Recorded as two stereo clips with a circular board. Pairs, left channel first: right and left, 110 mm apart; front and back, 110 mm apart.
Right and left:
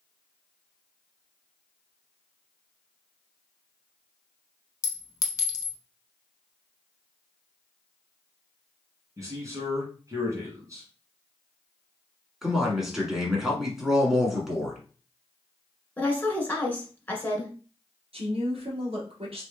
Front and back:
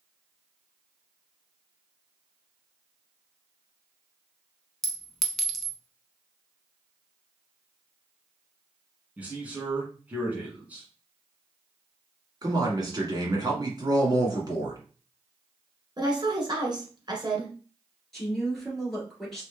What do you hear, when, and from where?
4.8 s a clink: 90° right, 0.7 m
9.2 s a man speaking: 115° left, 1.7 m
12.4 s a man speaking: 175° left, 1.7 m
16.0 s a woman speaking: 155° right, 1.5 m
18.1 s a woman speaking: 85° left, 2 m